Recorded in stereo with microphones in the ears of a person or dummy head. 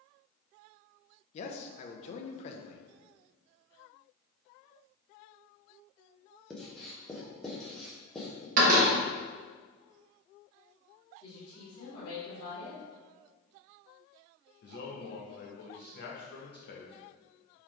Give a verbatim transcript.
Yes, I will join you presently. His own long leg really snaps from its peg.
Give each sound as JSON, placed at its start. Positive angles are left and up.
{"t": 1.3, "sound": "a man speaking", "side_deg": 40, "distance_m": 0.5}
{"t": 6.5, "sound": "writing", "side_deg": 5, "distance_m": 0.8}
{"t": 8.6, "sound": "a door slam", "side_deg": -50, "distance_m": 1.0}
{"t": 11.2, "sound": "a woman speaking", "side_deg": 30, "distance_m": 1.9}
{"t": 14.6, "sound": "a man speaking", "side_deg": 60, "distance_m": 1.0}